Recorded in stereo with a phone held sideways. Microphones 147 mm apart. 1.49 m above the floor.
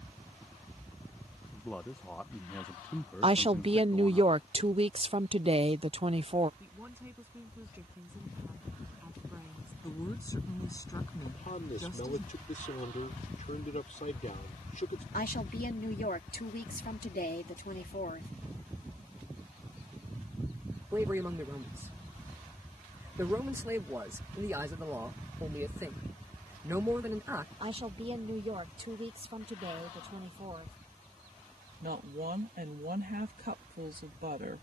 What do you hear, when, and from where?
1.5 s a man speaking: 10° left (ahead or behind)
3.2 s a woman speaking: 40° right (ahead or behind)
6.6 s a woman speaking: 15° right (ahead or behind)
9.8 s a woman speaking: 25° left (ahead or behind)
11.2 s a man speaking: 55° left (ahead or behind)
15.1 s a woman speaking: 75° left (ahead or behind)
20.9 s a man speaking: 15° right (ahead or behind)
27.6 s a woman speaking: 40° right (ahead or behind)
31.8 s a woman speaking: 85° right